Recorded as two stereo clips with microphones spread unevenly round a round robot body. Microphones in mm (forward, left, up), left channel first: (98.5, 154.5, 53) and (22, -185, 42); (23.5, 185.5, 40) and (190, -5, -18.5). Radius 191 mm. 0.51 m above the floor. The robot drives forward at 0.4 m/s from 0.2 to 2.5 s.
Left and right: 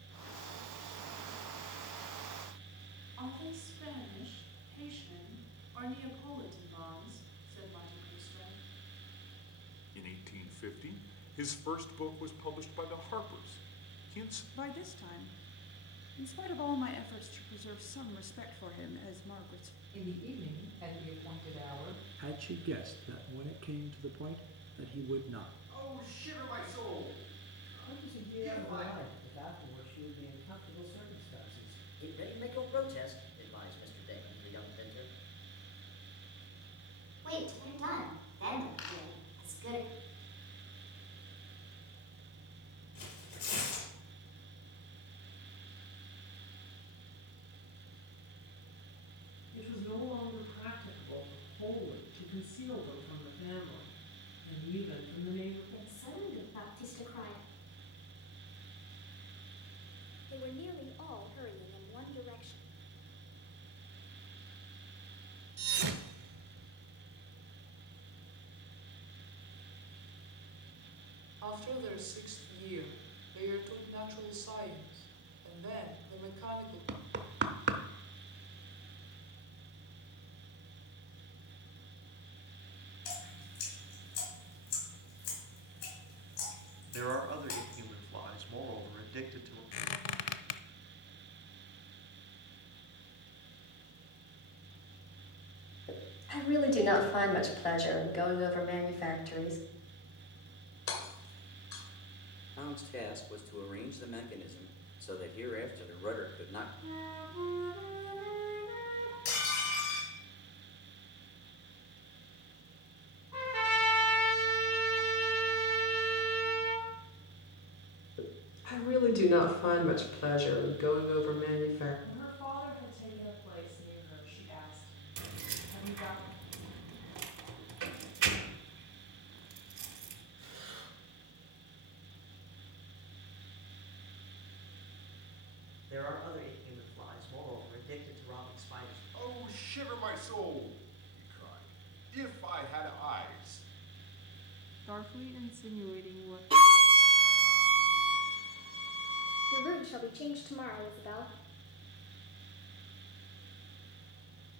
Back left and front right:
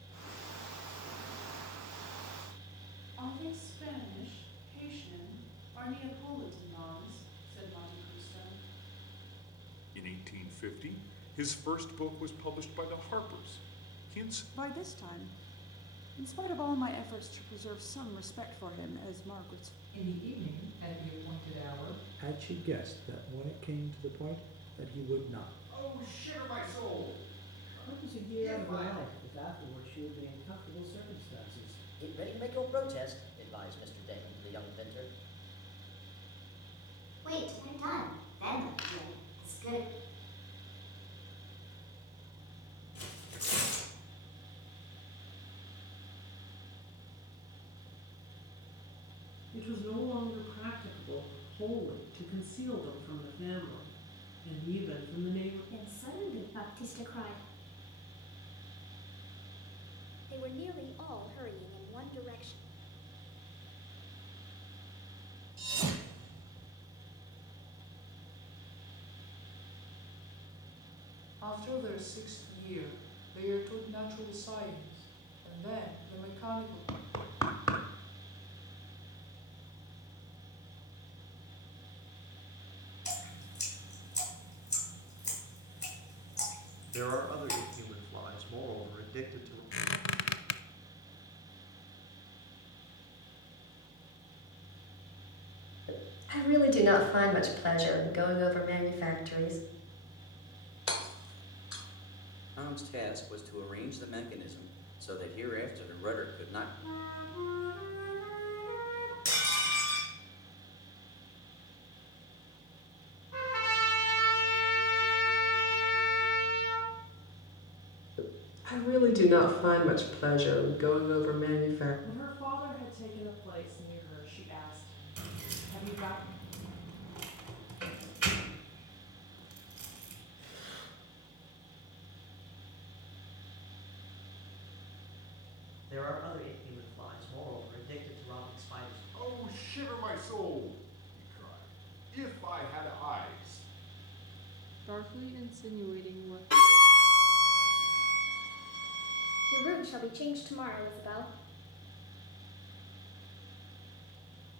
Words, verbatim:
"Are they Spanish, Haitian, or Neapolitan bombs?" said Monte Cristo. In eighteen fifty, his first book was published by the Harpers. Hence, by this time, in spite of all my efforts to preserve some respect for him as Margaret's. In the evening, at the appointed hour, had she guessed that when it came to the point, that he would not. "Oh, shiver my soul!" It was a year out of her life, if afterwards she would be in comfortable circumstances. "Get ready to make your protest," advised Mister Damon to the young inventor. "Wait till they're done, then they'll be as good." It was no longer practicable wholly to conceal them from the family, and even from the neighborhood. And suddenly Baptista cried. They were nearly all hurrying in one direction. After their sixth year, they were taught natural science, and then the mechanical. There are other human flies, moreover, addicted to them. I really do not find much pleasure in going over manufactories. Tom's task was to arrange the mechanism so that hereafter the rudder could not. I really do not find much pleasure in going over manufacturing. When her father had taken a place near her, she asked, "Have you got..." There are other human flies, moreover, addicted to robbing spiders. "Oh, shiver my soul!" he cried. "If I had eyes!" Darkly insinuating what... "Your room shall be changed tomorrow, Isabel."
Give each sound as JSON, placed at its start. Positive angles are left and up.
{"t": 3.2, "sound": "a woman speaking", "azimuth_deg": -115, "distance_m": 2.5}
{"t": 9.9, "sound": "a man speaking", "azimuth_deg": 105, "distance_m": 0.7}
{"t": 14.6, "sound": "a woman speaking", "azimuth_deg": 45, "distance_m": 0.9}
{"t": 19.9, "sound": "a woman speaking", "azimuth_deg": 180, "distance_m": 2.5}
{"t": 22.2, "sound": "a man speaking", "azimuth_deg": -80, "distance_m": 0.9}
{"t": 25.7, "sound": "a man speaking", "azimuth_deg": -160, "distance_m": 3.5}
{"t": 27.9, "sound": "a man speaking", "azimuth_deg": 75, "distance_m": 6.0}
{"t": 32.0, "sound": "a man speaking", "azimuth_deg": 105, "distance_m": 2.5}
{"t": 37.2, "sound": "a woman speaking", "azimuth_deg": -160, "distance_m": 3.5}
{"t": 38.8, "sound": "a dropped coin", "azimuth_deg": 130, "distance_m": 1.3}
{"t": 43.0, "sound": "tearing paper", "azimuth_deg": 105, "distance_m": 5.0}
{"t": 49.5, "sound": "a woman speaking", "azimuth_deg": 75, "distance_m": 4.5}
{"t": 55.7, "sound": "a woman speaking", "azimuth_deg": 85, "distance_m": 5.0}
{"t": 60.3, "sound": "a woman speaking", "azimuth_deg": 120, "distance_m": 1.4}
{"t": 65.6, "sound": "a thud", "azimuth_deg": -135, "distance_m": 0.8}
{"t": 71.4, "sound": "a woman speaking", "azimuth_deg": -135, "distance_m": 1.5}
{"t": 76.9, "sound": "knocking", "azimuth_deg": -140, "distance_m": 0.7}
{"t": 83.0, "sound": "dripping", "azimuth_deg": 80, "distance_m": 4.5}
{"t": 86.9, "sound": "a man speaking", "azimuth_deg": -110, "distance_m": 1.1}
{"t": 89.7, "sound": "a squeak", "azimuth_deg": 95, "distance_m": 0.6}
{"t": 95.9, "sound": "a woman speaking", "azimuth_deg": 150, "distance_m": 2.5}
{"t": 100.9, "sound": "hammering", "azimuth_deg": 95, "distance_m": 2.0}
{"t": 102.6, "sound": "a man speaking", "azimuth_deg": 140, "distance_m": 1.6}
{"t": 106.8, "sound": "a flute", "azimuth_deg": 180, "distance_m": 2.0}
{"t": 109.2, "sound": "dishes clattering", "azimuth_deg": 75, "distance_m": 5.0}
{"t": 113.3, "sound": "a trumpet", "azimuth_deg": 175, "distance_m": 3.0}
{"t": 118.2, "sound": "a woman speaking", "azimuth_deg": 95, "distance_m": 1.5}
{"t": 122.0, "sound": "a woman speaking", "azimuth_deg": 65, "distance_m": 5.0}
{"t": 125.2, "sound": "keys jangling", "azimuth_deg": -130, "distance_m": 0.9}
{"t": 130.4, "sound": "breathing", "azimuth_deg": -150, "distance_m": 2.0}
{"t": 135.9, "sound": "a man speaking", "azimuth_deg": -145, "distance_m": 2.0}
{"t": 139.1, "sound": "a man speaking", "azimuth_deg": -120, "distance_m": 1.2}
{"t": 144.9, "sound": "a woman speaking", "azimuth_deg": -30, "distance_m": 0.7}
{"t": 146.5, "sound": "a violin", "azimuth_deg": 180, "distance_m": 1.0}
{"t": 149.5, "sound": "a woman speaking", "azimuth_deg": 130, "distance_m": 1.0}